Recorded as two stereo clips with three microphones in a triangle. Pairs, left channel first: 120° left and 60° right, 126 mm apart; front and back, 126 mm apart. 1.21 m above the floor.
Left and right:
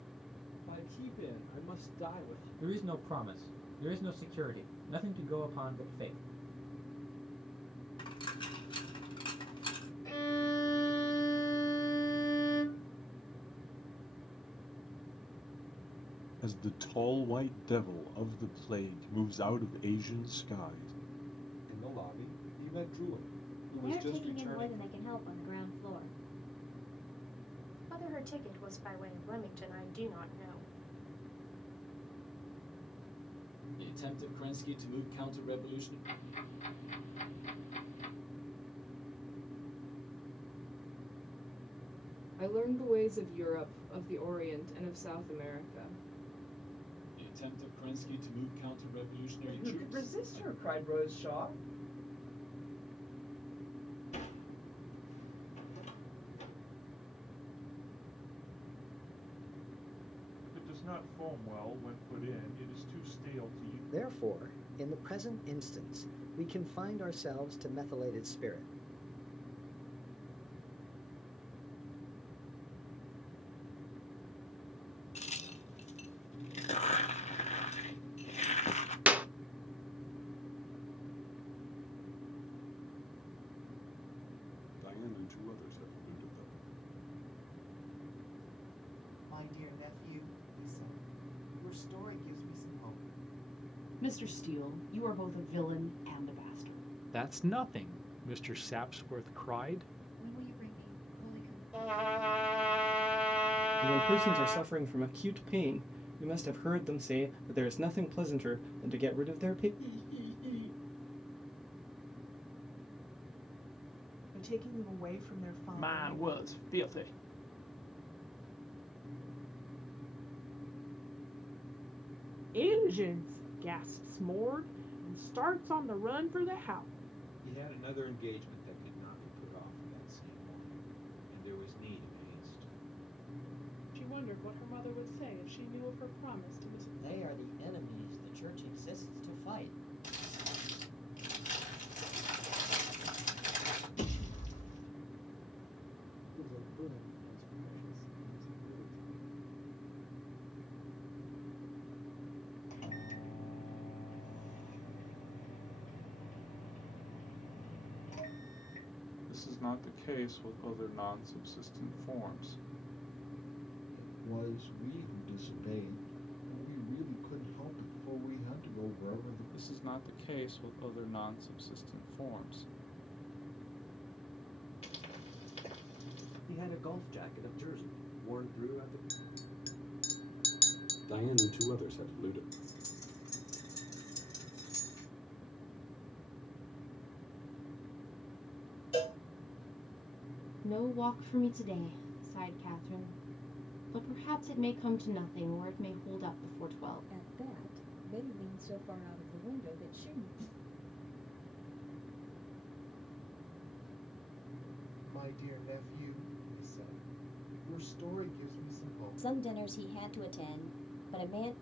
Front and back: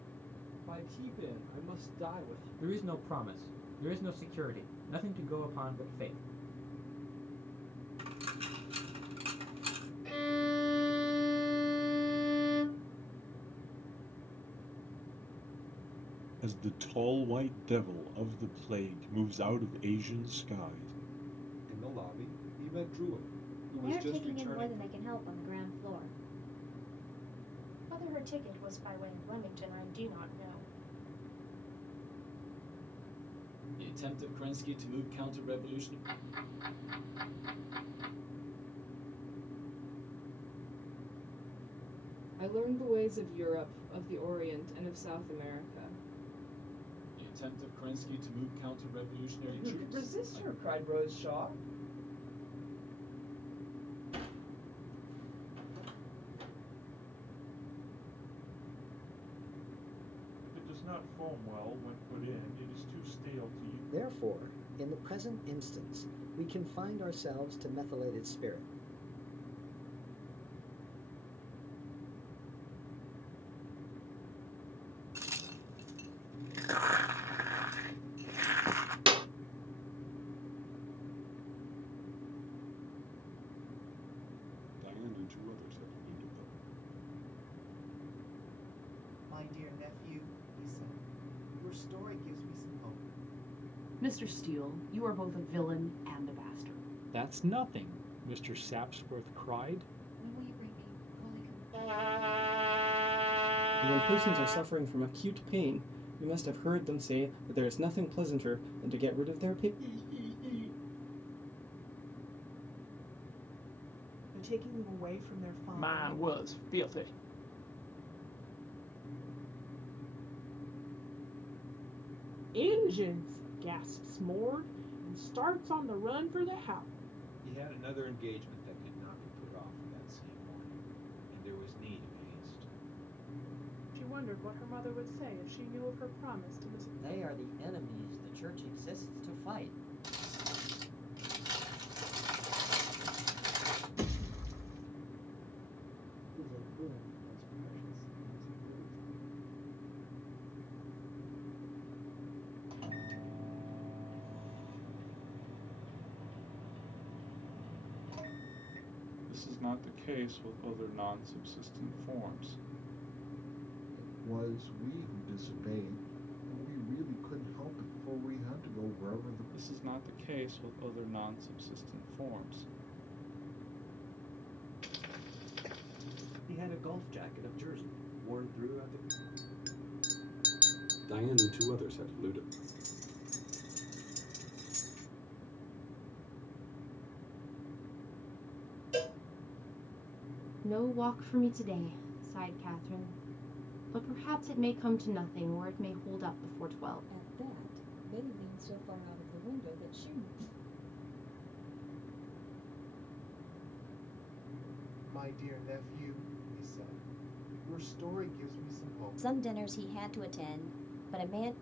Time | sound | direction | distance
0.7 | a man speaking | 115° left | 1.2 m
2.6 | a man speaking | 115° right | 0.8 m
8.0 | a dropped coin | 160° left | 1.1 m
10.1 | a violin | 85° left | 1.1 m
16.4 | a man speaking | 175° left | 0.6 m
21.7 | a man speaking | 170° left | 2.5 m
23.8 | a woman speaking | 160° left | 1.7 m
27.9 | a woman speaking | 155° right | 2.5 m
33.8 | a man speaking | 170° left | 1.6 m
36.0 | ticking | 125° left | 1.5 m
42.4 | a woman speaking | 150° right | 2 m
47.2 | a man speaking | 130° left | 1.9 m
49.5 | a woman speaking | 165° right | 1.9 m
54.1 | a sliding door | 140° left | 1.3 m
60.4 | a man speaking | 155° right | 1.6 m
63.9 | a man speaking | 145° right | 0.6 m
75.2 | a crack | 110° left | 0.6 m
79.1 | a clap | 140° right | 0.5 m
84.8 | a man speaking | 170° right | 0.8 m
89.2 | a man speaking | 165° left | 3 m
94.0 | a woman speaking | 100° left | 1.6 m
97.1 | a man speaking | 150° right | 0.6 m
100.2 | a woman speaking | 165° right | 2.5 m
101.7 | a trumpet | 145° right | 2.5 m
103.8 | a man speaking | 145° right | 2.5 m
109.8 | laughter | 160° left | 3 m
114.3 | a woman speaking | 155° right | 1.9 m
115.7 | a woman speaking | 60° left | 0.8 m
122.5 | a woman speaking | 135° right | 0.5 m
127.4 | a man speaking | 150° left | 2.5 m
133.9 | a woman speaking | 110° left | 1.2 m
137.0 | a man speaking | 105° left | 1.5 m
140.0 | crumpling | 120° left | 1.9 m
144.0 | a pop | 115° left | 1.6 m
146.3 | a man speaking | 165° left | 2.5 m
152.7 | a microwave | 135° left | 1.1 m
159.3 | a man speaking | 175° right | 1.0 m
163.9 | a man speaking | 120° left | 1.7 m
169.5 | a man speaking | 165° left | 0.7 m
174.8 | frying | 160° left | 2.5 m
176.5 | a man speaking | straight behind | 1.0 m
179.1 | a clink | 100° left | 0.5 m
181.1 | a man speaking | 150° left | 2.5 m
182.5 | cutlery clinking | straight behind | 2.5 m
188.9 | a cowbell | 165° left | 3 m
190.6 | a woman speaking | 90° left | 1.3 m
197.1 | a woman speaking | 140° right | 1.7 m
200.4 | a snare drum | 155° right | 2.5 m
205.0 | a man speaking | 155° left | 2.5 m
209.2 | a woman speaking | 85° left | 1.0 m